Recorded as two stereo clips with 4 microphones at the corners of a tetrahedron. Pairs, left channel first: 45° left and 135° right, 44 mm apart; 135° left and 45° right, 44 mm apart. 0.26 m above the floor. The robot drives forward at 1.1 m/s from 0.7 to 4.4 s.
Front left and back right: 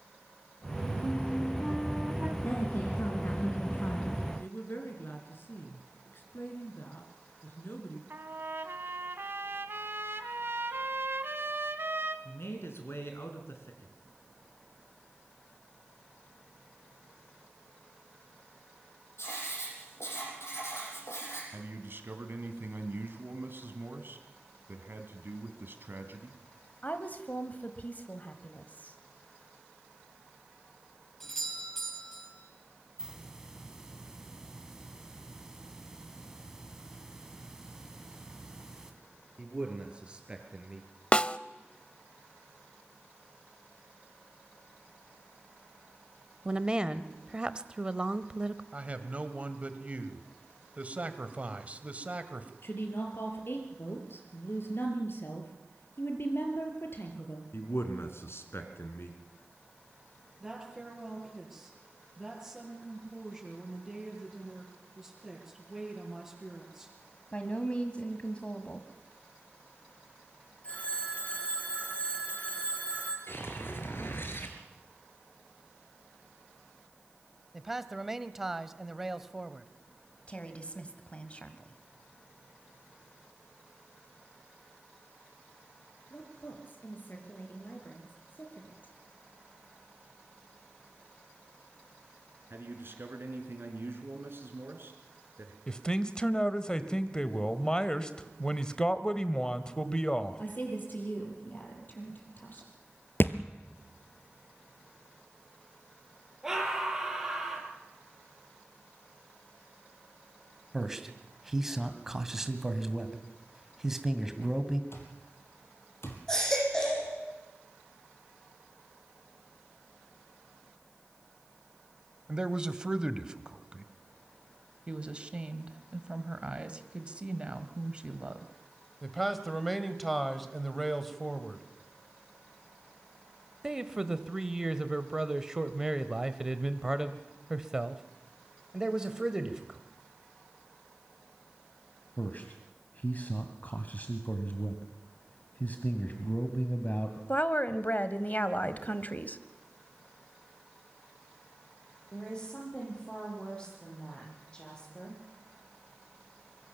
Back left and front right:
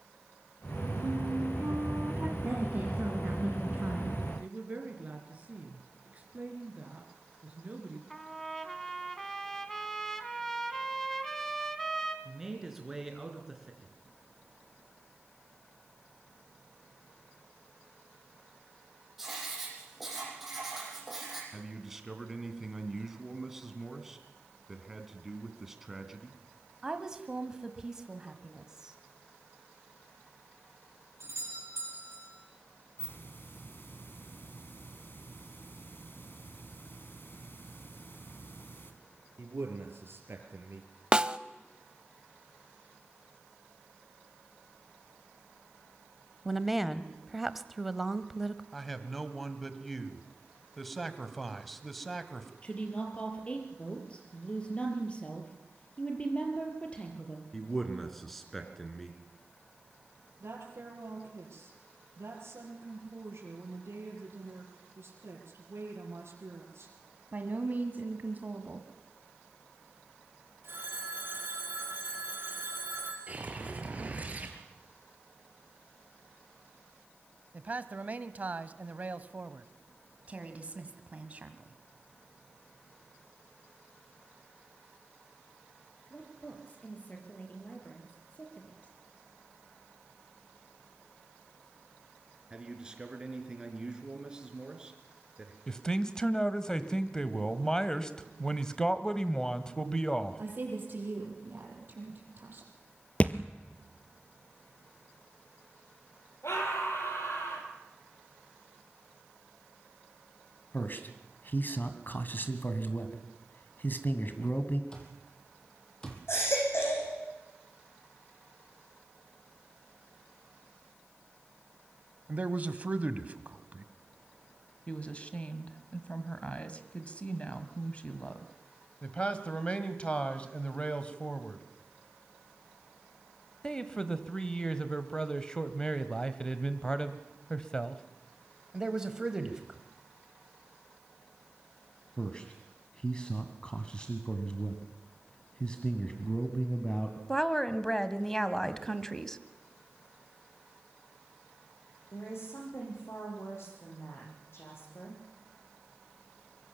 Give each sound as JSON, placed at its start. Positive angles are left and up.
{"t": 1.0, "sound": "a flute", "azimuth_deg": -30, "distance_m": 1.8}
{"t": 2.4, "sound": "a woman speaking", "azimuth_deg": 5, "distance_m": 4.0}
{"t": 4.4, "sound": "a woman speaking", "azimuth_deg": 10, "distance_m": 3.0}
{"t": 8.1, "sound": "a trumpet", "azimuth_deg": -145, "distance_m": 1.5}
{"t": 12.2, "sound": "a man speaking", "azimuth_deg": 35, "distance_m": 4.0}
{"t": 19.2, "sound": "writing", "azimuth_deg": 40, "distance_m": 8.5}
{"t": 21.5, "sound": "a man speaking", "azimuth_deg": -125, "distance_m": 2.5}
{"t": 26.8, "sound": "a woman speaking", "azimuth_deg": 25, "distance_m": 1.4}
{"t": 31.2, "sound": "a doorbell", "azimuth_deg": -40, "distance_m": 9.5}
{"t": 33.0, "sound": "a hiss", "azimuth_deg": 145, "distance_m": 2.5}
{"t": 39.4, "sound": "a man speaking", "azimuth_deg": -70, "distance_m": 4.0}
{"t": 41.1, "sound": "a snare drum", "azimuth_deg": 0, "distance_m": 0.6}
{"t": 46.5, "sound": "a woman speaking", "azimuth_deg": -130, "distance_m": 0.9}
{"t": 48.7, "sound": "a man speaking", "azimuth_deg": -140, "distance_m": 1.8}
{"t": 52.6, "sound": "a woman speaking", "azimuth_deg": 70, "distance_m": 5.0}
{"t": 57.5, "sound": "a man speaking", "azimuth_deg": 50, "distance_m": 3.0}
{"t": 60.4, "sound": "a woman speaking", "azimuth_deg": -55, "distance_m": 6.0}
{"t": 67.3, "sound": "a woman speaking", "azimuth_deg": -10, "distance_m": 1.6}
{"t": 70.6, "sound": "a phone ringing", "azimuth_deg": -15, "distance_m": 4.5}
{"t": 73.3, "sound": "a whoosh", "azimuth_deg": 10, "distance_m": 3.5}
{"t": 77.5, "sound": "a man speaking", "azimuth_deg": -60, "distance_m": 1.1}
{"t": 80.3, "sound": "a woman speaking", "azimuth_deg": -5, "distance_m": 2.0}
{"t": 86.1, "sound": "a woman speaking", "azimuth_deg": 85, "distance_m": 5.0}
{"t": 92.5, "sound": "a man speaking", "azimuth_deg": -115, "distance_m": 4.0}
{"t": 95.7, "sound": "a man speaking", "azimuth_deg": 85, "distance_m": 1.1}
{"t": 100.4, "sound": "a woman speaking", "azimuth_deg": -5, "distance_m": 7.5}
{"t": 103.2, "sound": "a thud", "azimuth_deg": 75, "distance_m": 1.2}
{"t": 106.4, "sound": "a scream", "azimuth_deg": 145, "distance_m": 6.5}
{"t": 110.7, "sound": "a man speaking", "azimuth_deg": 145, "distance_m": 2.0}
{"t": 114.9, "sound": "an alarm clock", "azimuth_deg": 65, "distance_m": 3.5}
{"t": 116.3, "sound": "a baby crying", "azimuth_deg": 120, "distance_m": 8.0}
{"t": 122.3, "sound": "a man speaking", "azimuth_deg": -75, "distance_m": 1.4}
{"t": 124.9, "sound": "a woman speaking", "azimuth_deg": 175, "distance_m": 1.5}
{"t": 129.0, "sound": "a man speaking", "azimuth_deg": 130, "distance_m": 1.7}
{"t": 133.6, "sound": "a man speaking", "azimuth_deg": 170, "distance_m": 1.0}
{"t": 138.7, "sound": "a man speaking", "azimuth_deg": -95, "distance_m": 1.4}
{"t": 142.2, "sound": "a man speaking", "azimuth_deg": 75, "distance_m": 1.5}
{"t": 147.3, "sound": "a woman speaking", "azimuth_deg": 65, "distance_m": 1.1}
{"t": 152.1, "sound": "a woman speaking", "azimuth_deg": 110, "distance_m": 10.0}